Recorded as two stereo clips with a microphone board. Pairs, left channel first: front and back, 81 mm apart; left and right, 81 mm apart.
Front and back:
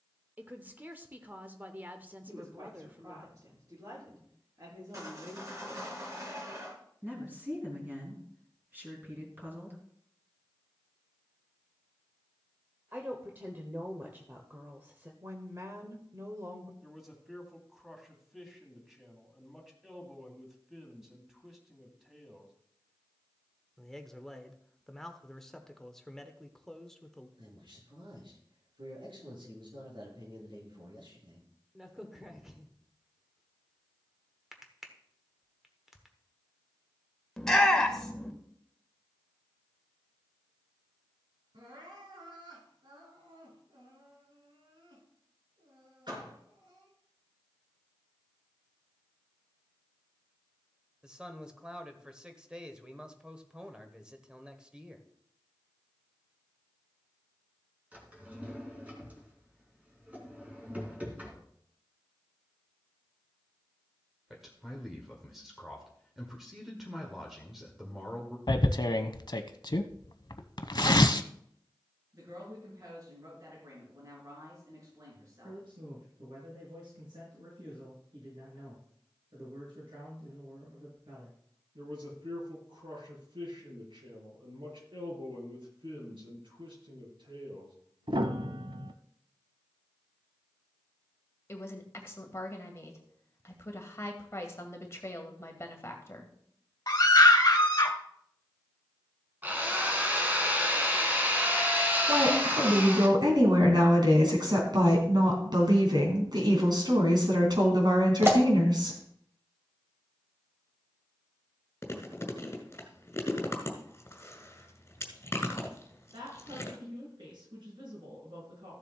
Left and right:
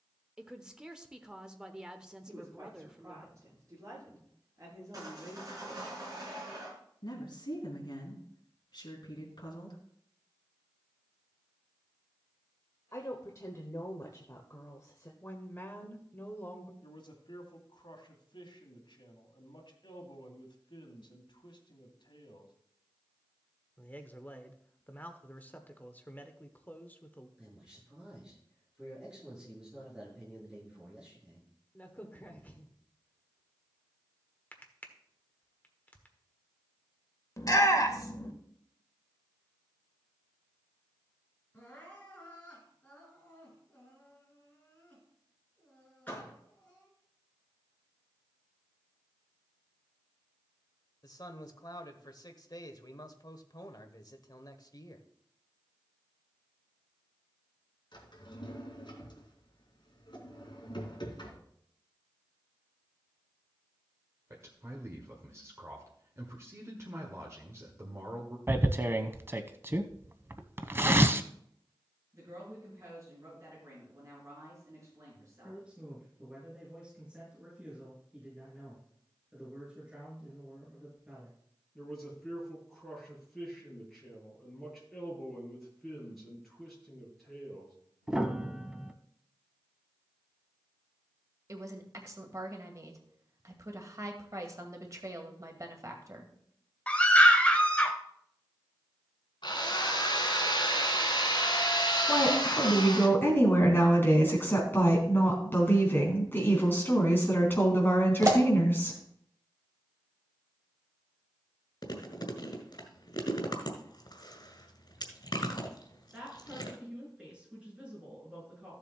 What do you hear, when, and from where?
0.4 s a woman speaking: 160° right, 1.0 m
2.3 s a woman speaking: 140° right, 7 m
4.9 s sawing: 130° right, 4 m
7.0 s a woman speaking: 115° left, 3.5 m
12.9 s a woman speaking: 125° left, 1.2 m
15.2 s a woman speaking: 145° left, 1.7 m
16.8 s a man speaking: 95° left, 2.5 m
23.8 s a man speaking: 80° left, 1.0 m
27.4 s a man speaking: 170° right, 7.5 m
31.8 s a crack: 105° left, 1.3 m
37.4 s a shout: 80° left, 1.9 m
41.5 s crying: 160° left, 4 m
46.1 s a door slam: 160° left, 5 m
51.0 s a man speaking: 105° left, 1.2 m
57.9 s a drawer: 110° left, 3 m
64.3 s a man speaking: 95° right, 1.6 m
68.5 s tearing paper: 30° right, 0.7 m
72.1 s a woman speaking: 140° right, 5.5 m
75.4 s a man speaking: 170° right, 6.5 m
81.8 s a man speaking: straight behind, 6.5 m
88.1 s a piano: 175° right, 0.7 m
91.5 s a woman speaking: 50° right, 2.0 m
96.9 s a scream: 15° left, 1.7 m
99.4 s a drill: 110° left, 2.0 m
102.1 s a woman speaking: 155° left, 3.5 m
108.2 s a pop: 125° right, 2 m
111.8 s chewing: 60° left, 1.7 m
116.1 s a woman speaking: 165° right, 6.5 m